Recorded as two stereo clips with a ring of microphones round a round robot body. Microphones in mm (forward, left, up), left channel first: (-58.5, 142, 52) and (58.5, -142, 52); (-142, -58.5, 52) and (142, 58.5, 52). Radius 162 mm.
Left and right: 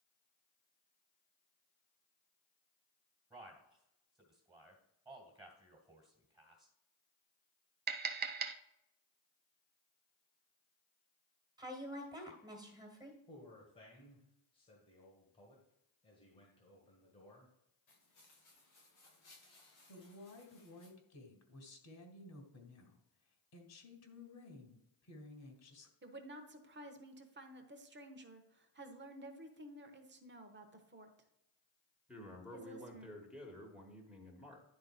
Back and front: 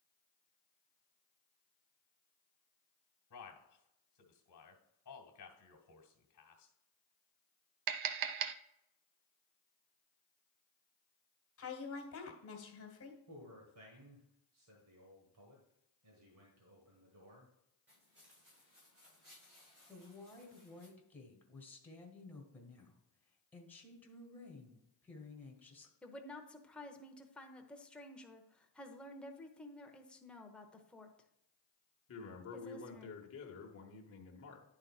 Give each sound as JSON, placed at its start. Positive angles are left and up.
{"t": 3.3, "sound": "a man speaking", "azimuth_deg": -140, "distance_m": 1.9}
{"t": 7.9, "sound": "tapping", "azimuth_deg": -5, "distance_m": 0.5}
{"t": 11.6, "sound": "a woman speaking", "azimuth_deg": -140, "distance_m": 2.0}
{"t": 13.3, "sound": "a man speaking", "azimuth_deg": 40, "distance_m": 1.6}
{"t": 17.9, "sound": "footsteps", "azimuth_deg": 80, "distance_m": 4.5}
{"t": 19.9, "sound": "a woman speaking", "azimuth_deg": 120, "distance_m": 1.9}
{"t": 26.0, "sound": "a woman speaking", "azimuth_deg": -75, "distance_m": 1.0}
{"t": 32.1, "sound": "a man speaking", "azimuth_deg": -155, "distance_m": 1.2}